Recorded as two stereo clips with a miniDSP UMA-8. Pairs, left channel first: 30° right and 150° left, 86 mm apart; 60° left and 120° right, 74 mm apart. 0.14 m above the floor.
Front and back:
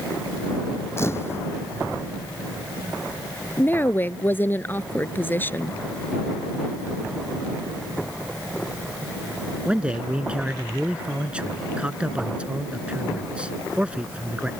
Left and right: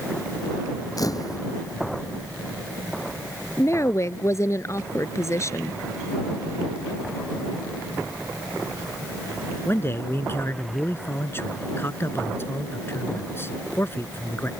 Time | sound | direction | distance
1.0 | a camera shutter | 30° left | ?
3.6 | a woman speaking | 30° left | ?
9.7 | a man speaking | 85° left | ?